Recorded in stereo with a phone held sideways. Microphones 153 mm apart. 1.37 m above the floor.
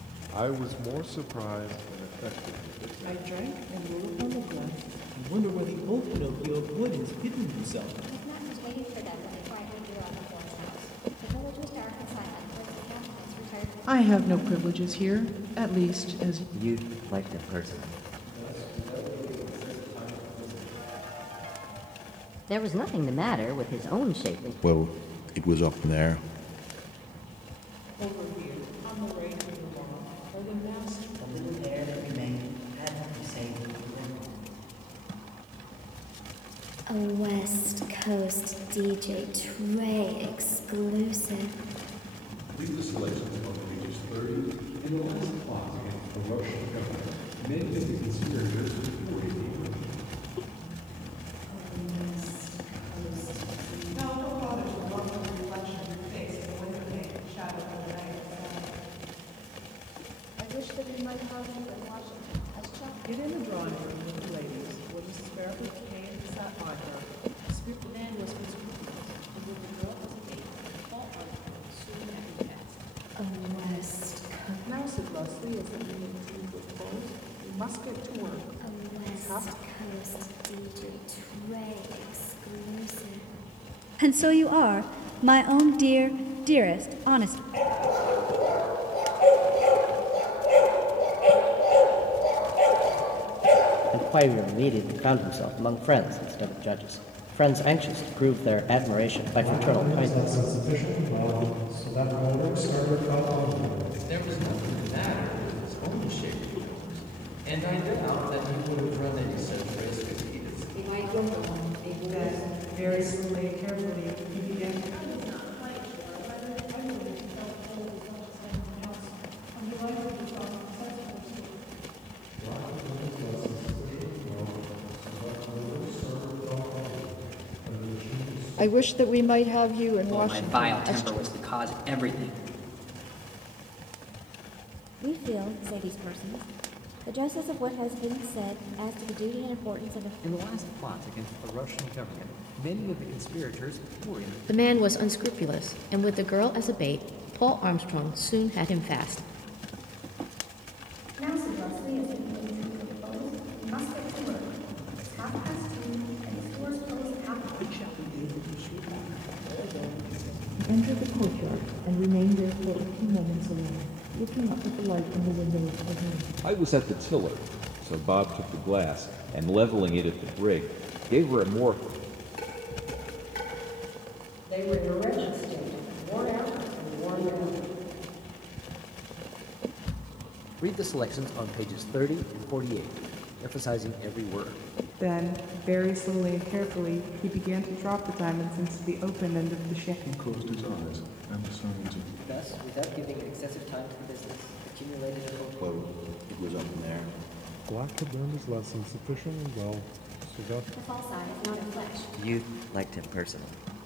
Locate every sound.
0.3 s a man speaking: 45° right (ahead or behind), 1.0 m; by 4.0 s 50° left (ahead or behind), 3 m
3.0 s a woman speaking: 75° right (ahead or behind), 2 m
5.1 s a man speaking: 55° right (ahead or behind), 2.0 m
8.1 s a woman speaking: 60° left (ahead or behind), 3.5 m
13.9 s a woman speaking: 5° right (ahead or behind), 1.3 m
16.5 s a man speaking: 20° right (ahead or behind), 0.9 m
18.2 s a man speaking: 50° left (ahead or behind), 8.5 m
20.8 s a ringtone: 40° right (ahead or behind), 7.5 m
22.5 s a woman speaking: 5° left (ahead or behind), 0.5 m
24.6 s a man speaking: 70° left (ahead or behind), 0.5 m
28.0 s a woman speaking: 65° left (ahead or behind), 4 m
31.2 s a man speaking: 65° right (ahead or behind), 6 m
36.9 s a woman speaking: 60° right (ahead or behind), 1.7 m
42.5 s a man speaking: 40° left (ahead or behind), 6 m
44.8 s a man speaking: 80° left, 3.5 m
51.5 s a woman speaking: 25° left (ahead or behind), 9 m
53.9 s a woman speaking: centre (ahead or behind), 9 m
60.4 s a woman speaking: 25° left (ahead or behind), 3 m
63.0 s a woman speaking: 65° right (ahead or behind), 2 m
67.8 s a woman speaking: 70° right (ahead or behind), 3 m
73.2 s a woman speaking: 50° right (ahead or behind), 1.9 m
74.7 s a woman speaking: 30° right (ahead or behind), 2.5 m
78.6 s a woman speaking: 80° left, 2.5 m
84.0 s a woman speaking: 55° right (ahead or behind), 0.6 m
87.5 s a dog barking: 85° left, 8 m
93.9 s a man speaking: 45° left (ahead or behind), 1.0 m
99.4 s a man speaking: 90° left, 6.5 m
104.1 s a woman speaking: 85° left, 5.5 m
110.8 s a woman speaking: 55° right (ahead or behind), 3 m
112.1 s a woman speaking: 5° right (ahead or behind), 9 m
114.9 s a woman speaking: 10° left (ahead or behind), 7.5 m
116.7 s a woman speaking: 45° left (ahead or behind), 7 m
122.4 s a man speaking: 40° left (ahead or behind), 7.5 m
128.6 s a woman speaking: 50° left (ahead or behind), 0.5 m
130.1 s a man speaking: 5° right (ahead or behind), 2 m
135.0 s a woman speaking: 35° right (ahead or behind), 1.1 m
140.2 s a man speaking: 15° left (ahead or behind), 1.6 m
144.5 s a woman speaking: 65° left (ahead or behind), 0.7 m
151.2 s a woman speaking: 15° right (ahead or behind), 6.5 m
157.5 s a man speaking: 80° left, 3 m
160.6 s a woman speaking: 60° right (ahead or behind), 1.4 m
166.4 s a man speaking: 45° right (ahead or behind), 0.5 m
171.9 s dishes clattering: 85° left, 6.5 m
174.5 s a woman speaking: 40° left (ahead or behind), 6 m
180.6 s a man speaking: 25° left (ahead or behind), 0.9 m
185.0 s a woman speaking: 15° right (ahead or behind), 1.3 m
190.1 s a man speaking: 40° left (ahead or behind), 2 m
192.2 s a man speaking: 65° left (ahead or behind), 2.5 m
195.6 s a man speaking: 60° right (ahead or behind), 1.9 m
197.7 s a man speaking: 50° right (ahead or behind), 0.6 m
200.8 s a woman speaking: 30° left (ahead or behind), 4 m
202.2 s a man speaking: 75° left (ahead or behind), 0.7 m